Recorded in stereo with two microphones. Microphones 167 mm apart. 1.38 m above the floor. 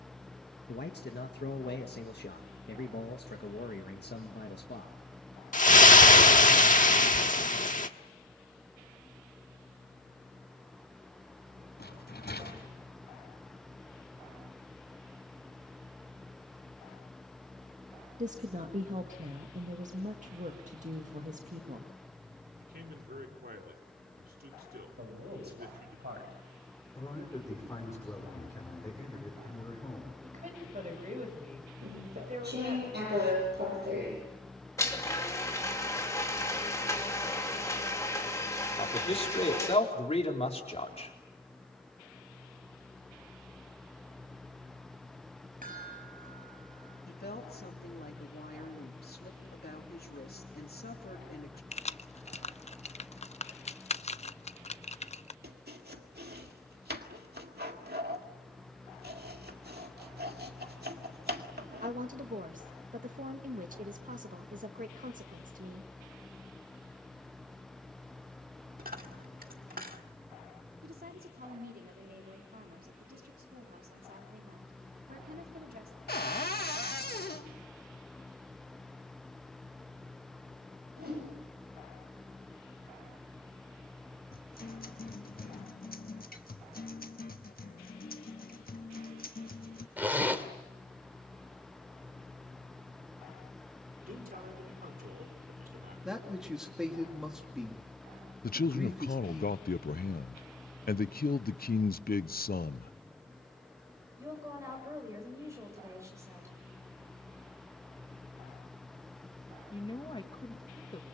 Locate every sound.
0.7 s a man speaking: 85° left, 1.6 m
5.5 s a splash: 50° left (ahead or behind), 1.2 m
11.8 s a rattle: 80° left, 6 m
18.2 s a woman speaking: 45° right (ahead or behind), 1.8 m
22.6 s a man speaking: 70° right (ahead or behind), 3.5 m
25.0 s a man speaking: 80° right, 8.5 m
26.9 s a man speaking: 20° left (ahead or behind), 5.5 m
30.2 s a woman speaking: 50° right (ahead or behind), 6 m
31.8 s chewing: 85° right, 10 m
34.8 s a blender: 20° left (ahead or behind), 3 m
38.8 s a man speaking: 40° left (ahead or behind), 4.5 m
45.6 s a chime: 55° right (ahead or behind), 6.5 m
47.1 s a woman speaking: 70° left (ahead or behind), 3 m
51.7 s keys jangling: 40° left (ahead or behind), 0.5 m
55.4 s chopping: 75° right (ahead or behind), 1.9 m
61.8 s a woman speaking: 55° right (ahead or behind), 1.8 m
68.8 s a dropped coin: 60° right (ahead or behind), 1.5 m
70.8 s a woman speaking: 65° right (ahead or behind), 3.5 m
76.1 s a cupboard door: 70° left (ahead or behind), 1.7 m
81.0 s a whoosh: 70° right (ahead or behind), 9 m
84.3 s a guitar: 65° left (ahead or behind), 1.2 m
90.0 s a zipper: 10° right (ahead or behind), 2 m
94.0 s a man speaking: 60° right (ahead or behind), 4.5 m
96.0 s a man speaking: 5° right (ahead or behind), 2.5 m
98.4 s a man speaking: 65° left (ahead or behind), 0.6 m
104.2 s a woman speaking: 15° right (ahead or behind), 8 m
109.7 s a woman speaking: 30° left (ahead or behind), 2 m